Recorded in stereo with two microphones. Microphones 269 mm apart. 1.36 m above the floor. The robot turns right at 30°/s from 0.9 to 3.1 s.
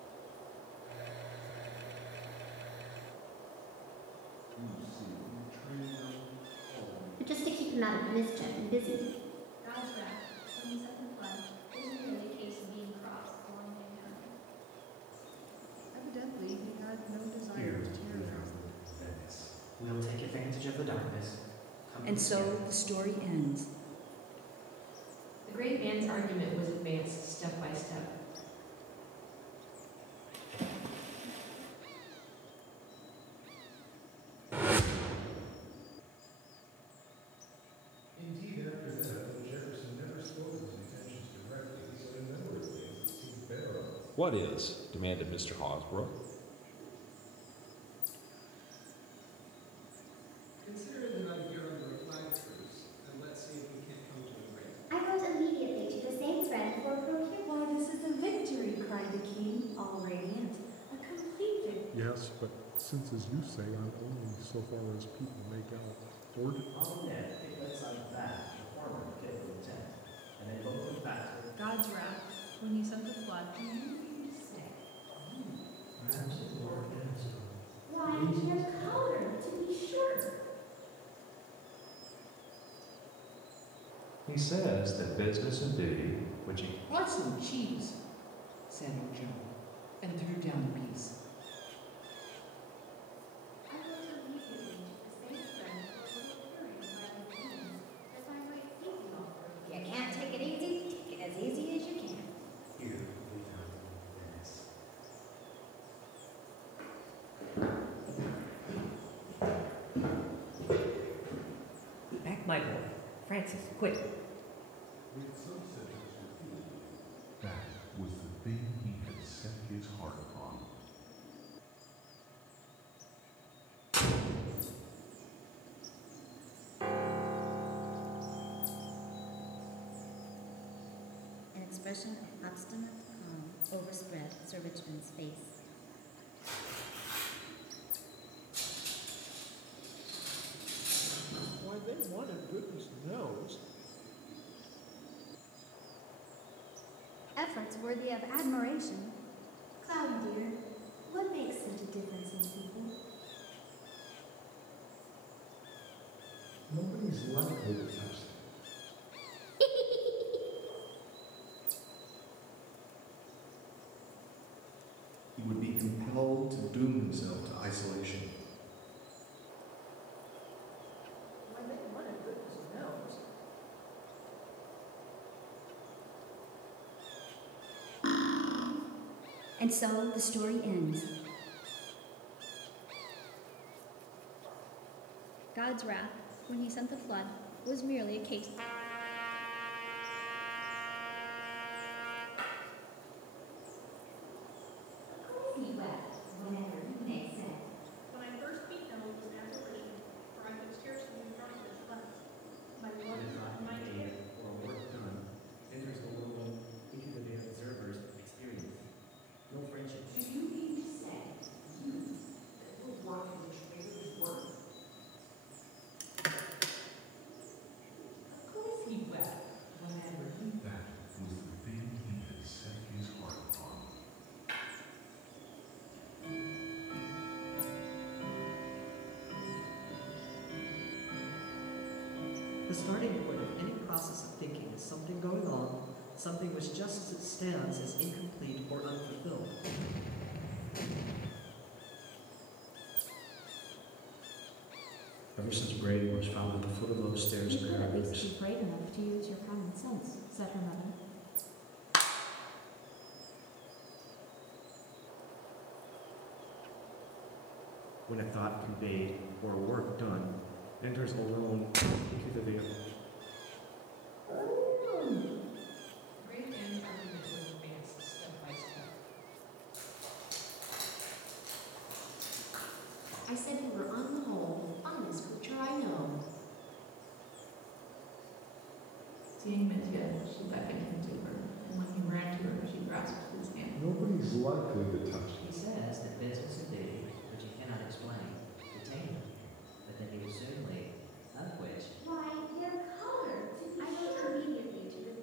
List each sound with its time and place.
4.6 s a man speaking: 55° right (ahead or behind), 1.4 m
7.2 s a woman speaking: 45° right (ahead or behind), 1.1 m
9.6 s a woman speaking: 50° left (ahead or behind), 3.5 m
15.9 s a woman speaking: 50° right (ahead or behind), 1.0 m
17.6 s a man speaking: 70° left (ahead or behind), 2.5 m
19.8 s a man speaking: 15° left (ahead or behind), 2.5 m
22.0 s a woman speaking: 35° right (ahead or behind), 0.8 m
25.5 s a woman speaking: 10° left (ahead or behind), 4 m
30.3 s a splash: 25° right (ahead or behind), 0.7 m
34.5 s a whoosh: 10° right (ahead or behind), 1.1 m
38.2 s a man speaking: 45° right (ahead or behind), 5 m
44.2 s a man speaking: 20° left (ahead or behind), 0.6 m
50.6 s a man speaking: 60° left (ahead or behind), 4.5 m
54.9 s a woman speaking: 40° right (ahead or behind), 3.5 m
57.5 s a woman speaking: 15° left (ahead or behind), 2.5 m
61.9 s a man speaking: 55° right (ahead or behind), 0.6 m
66.7 s a man speaking: 80° left, 2.5 m
71.6 s a woman speaking: 60° right (ahead or behind), 1.3 m
73.5 s a woman speaking: 60° right (ahead or behind), 3.5 m
76.0 s a man speaking: 25° left (ahead or behind), 4 m
77.9 s a woman speaking: 45° right (ahead or behind), 4 m
84.3 s a man speaking: 15° left (ahead or behind), 1.6 m
86.9 s a woman speaking: 35° left (ahead or behind), 1.6 m
93.7 s a woman speaking: 85° left, 3 m
99.6 s a woman speaking: centre (ahead or behind), 2 m
102.8 s a man speaking: 25° left (ahead or behind), 3.5 m
106.8 s footsteps: 40° left (ahead or behind), 2.5 m; by 112.1 s 15° left (ahead or behind), 5 m
112.2 s a man speaking: 30° left (ahead or behind), 1.3 m
115.1 s a man speaking: 50° left (ahead or behind), 4.5 m
117.4 s a man speaking: centre (ahead or behind), 1.1 m
123.9 s a gunshot: 65° left (ahead or behind), 1.3 m
126.8 s a piano: 20° right (ahead or behind), 1.1 m
131.5 s a woman speaking: 35° left (ahead or behind), 0.8 m
136.4 s tearing paper: 10° left (ahead or behind), 3 m
138.5 s cutlery clinking: 85° left, 4.5 m
141.6 s a man speaking: 25° right (ahead or behind), 0.8 m
147.4 s a woman speaking: 10° left (ahead or behind), 0.8 m
149.8 s a woman speaking: 65° right (ahead or behind), 1.9 m
156.7 s a man speaking: 60° right (ahead or behind), 4 m
159.6 s a giggle: 70° right (ahead or behind), 0.8 m
165.4 s a man speaking: 45° right (ahead or behind), 2 m
171.5 s a man speaking: 10° left (ahead or behind), 2.5 m
178.0 s cutlery clinking: 45° left (ahead or behind), 0.6 m
179.6 s a woman speaking: 35° right (ahead or behind), 1.0 m
185.6 s a woman speaking: 35° left (ahead or behind), 0.5 m
188.6 s a trumpet: centre (ahead or behind), 0.9 m
192.4 s breaking glass: 20° left (ahead or behind), 4 m
195.1 s a woman speaking: 55° left (ahead or behind), 2 m
198.1 s a woman speaking: 45° right (ahead or behind), 3.5 m
203.1 s a man speaking: 55° left (ahead or behind), 3 m
210.1 s a woman speaking: 85° left, 4.5 m
216.0 s crushing: 45° right (ahead or behind), 0.9 m
218.3 s a woman speaking: 85° left, 4 m
220.6 s a man speaking: 5° left (ahead or behind), 4.5 m
224.5 s breaking glass: 25° right (ahead or behind), 4 m
225.9 s ticking: 25° right (ahead or behind), 1.4 m
232.7 s a man speaking: 55° left (ahead or behind), 1.4 m
239.6 s an explosion: 35° left (ahead or behind), 0.5 m
245.4 s a man speaking: 60° left (ahead or behind), 1.6 m
247.5 s a woman speaking: 70° left (ahead or behind), 0.9 m
251.9 s a clap: 55° left (ahead or behind), 0.8 m
258.1 s a man speaking: 65° left (ahead or behind), 1.2 m
261.7 s a gunshot: 40° right (ahead or behind), 0.5 m
264.3 s a cat meowing: 35° right (ahead or behind), 1.4 m
266.2 s a woman speaking: 40° left (ahead or behind), 3 m
269.7 s frying: 15° right (ahead or behind), 4 m
273.3 s a woman speaking: 85° left, 1.8 m
279.4 s a woman speaking: 85° left, 4 m
283.8 s a man speaking: 15° right (ahead or behind), 1.3 m
285.4 s a man speaking: 75° right (ahead or behind), 1.6 m
292.0 s a woman speaking: 85° left, 4 m
293.8 s a woman speaking: 50° left (ahead or behind), 3 m